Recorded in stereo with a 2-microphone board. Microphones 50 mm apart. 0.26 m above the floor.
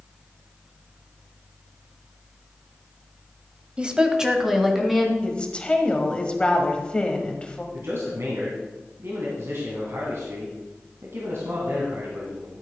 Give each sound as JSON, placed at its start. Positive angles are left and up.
{"t": 3.8, "sound": "a woman speaking", "side_deg": -20, "distance_m": 1.0}
{"t": 5.2, "sound": "a woman speaking", "side_deg": 20, "distance_m": 1.4}
{"t": 7.7, "sound": "a man speaking", "side_deg": -60, "distance_m": 2.0}